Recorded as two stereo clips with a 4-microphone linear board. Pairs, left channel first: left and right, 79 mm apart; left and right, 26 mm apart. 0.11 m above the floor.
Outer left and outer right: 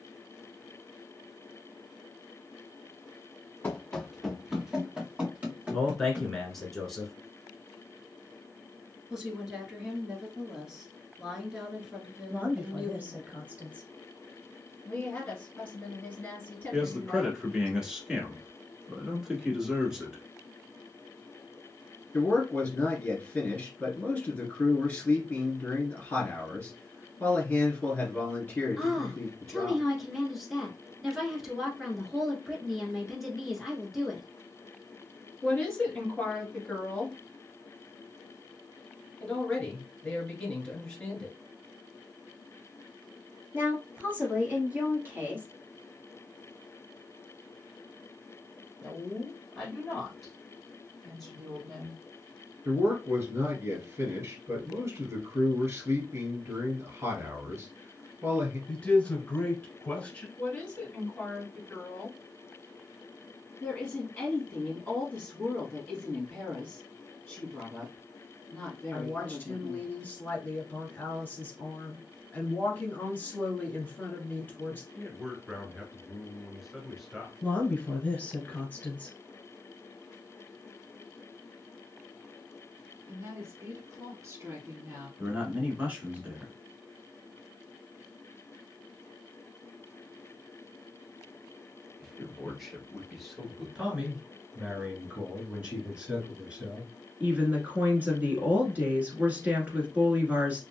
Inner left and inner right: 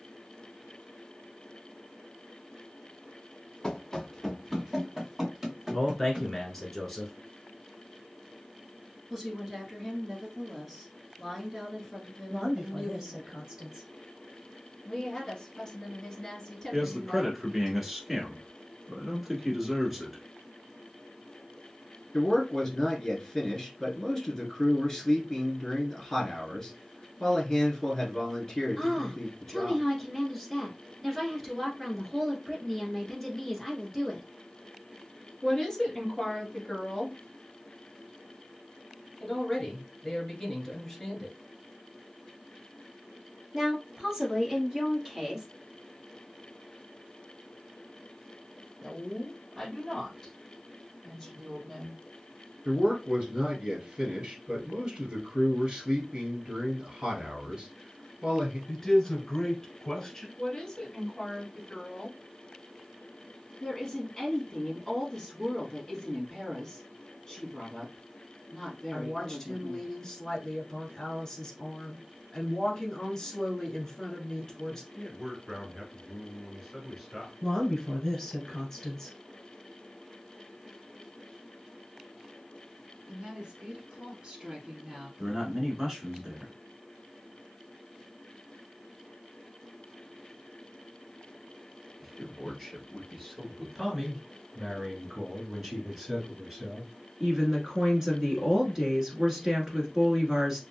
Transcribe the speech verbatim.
Oh, thank you, ma'am, said Joseph. Pussy went after him nevertheless, lying down in front of him. Long before this, said Constance. We had a specimen of his nasty temper. He has the credit for being a scamp, but I don't think he deserves it. The work was not yet finished, but most of the crew were sleeping during the hot hours, while a handful had volunteered to ah, complete the tell job. Tell me how I can manage that. And if I have to walk around the whole of Brittany on my bended knees, I will do it. What is it? Inquired the girl. And already they are beginning to understand it. Now, possibly in your case. No, I do not, answered the old man. The work was not yet finished, but most of the crew were sleeping during the hot hours, while a... It is a great question. What is it? Inquired the girl. There isn't anything in all this world that isn't in Paris, she brought up. Not very I watched him leaning slightly upon Alice's arm and walking on slowly in front of me towards... He had worked round half the room when he suddenly stopped. Long before this, said Constance. And that is eight o'clock striking now. There are not many mushrooms there. Your lordship would be so good. Tommy, Marion called when she had settled herself. Even the coins of the old days were stamped with Bolivar's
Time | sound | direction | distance
3.6 | running footsteps | 20° left (ahead or behind) | 0.5 m
5.7 | a man speaking | 5° left (ahead or behind) | 1.3 m
9.1 | a woman speaking | 10° right (ahead or behind) | 1.5 m
12.3 | a woman speaking | 20° right (ahead or behind) | 1.2 m
14.8 | a woman speaking | 15° left (ahead or behind) | 1.9 m
16.7 | a man speaking | 10° right (ahead or behind) | 1.1 m
22.1 | a man speaking | 20° left (ahead or behind) | 1.8 m
28.8 | a woman speaking | centre (ahead or behind) | 1.3 m
35.4 | a woman speaking | 15° left (ahead or behind) | 1.7 m
39.2 | a man speaking | 15° left (ahead or behind) | 1.6 m
43.5 | a woman speaking | 25° right (ahead or behind) | 1.7 m
48.8 | a woman speaking | centre (ahead or behind) | 1.4 m
52.6 | a man speaking | 35° right (ahead or behind) | 1.6 m
58.7 | a man speaking | 20° left (ahead or behind) | 1.2 m
60.4 | a woman speaking | 20° left (ahead or behind) | 1.4 m
63.6 | a woman speaking | 10° left (ahead or behind) | 2.5 m
68.9 | a woman speaking | 25° left (ahead or behind) | 1.2 m
75.0 | a man speaking | 5° right (ahead or behind) | 1.1 m
77.4 | a woman speaking | 20° left (ahead or behind) | 1.3 m
83.1 | a woman speaking | 40° right (ahead or behind) | 1.9 m
85.2 | a man speaking | 20° right (ahead or behind) | 1.2 m
92.0 | a man speaking | centre (ahead or behind) | 1.7 m
93.8 | a man speaking | 15° right (ahead or behind) | 1.4 m
97.2 | a woman speaking | 20° right (ahead or behind) | 1.2 m